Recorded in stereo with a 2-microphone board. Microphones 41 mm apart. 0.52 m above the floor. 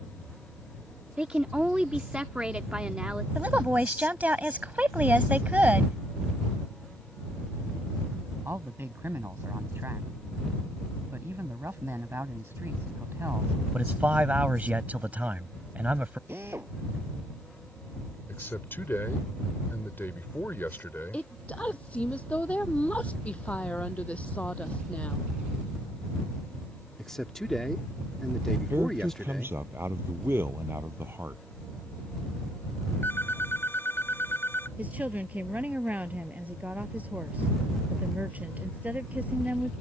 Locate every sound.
1.2 s a woman speaking: 25° right (ahead or behind)
3.4 s a woman speaking: 40° right (ahead or behind)
8.4 s a man speaking: 75° right (ahead or behind)
13.7 s a man speaking: 40° right (ahead or behind)
16.3 s a drill: 65° right (ahead or behind)
18.3 s a man speaking: 60° left (ahead or behind)
21.1 s a woman speaking: 30° left (ahead or behind)
27.0 s a man speaking: 10° left (ahead or behind)
28.7 s a man speaking: 70° right (ahead or behind)
33.0 s a phone ringing: 65° left (ahead or behind)
34.8 s a woman speaking: 35° right (ahead or behind)